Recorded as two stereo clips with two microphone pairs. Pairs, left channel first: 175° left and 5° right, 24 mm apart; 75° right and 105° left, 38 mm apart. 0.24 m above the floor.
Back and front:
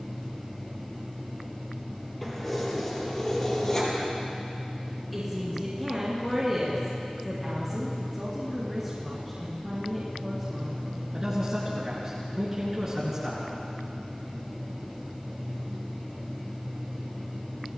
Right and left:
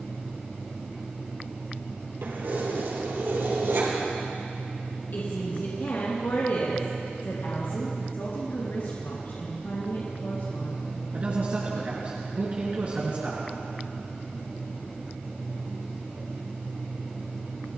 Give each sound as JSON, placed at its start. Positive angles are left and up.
{"t": 2.2, "sound": "keys jangling", "azimuth_deg": 90, "distance_m": 4.0}
{"t": 5.1, "sound": "a woman speaking", "azimuth_deg": -95, "distance_m": 3.0}
{"t": 11.1, "sound": "a man speaking", "azimuth_deg": 60, "distance_m": 3.0}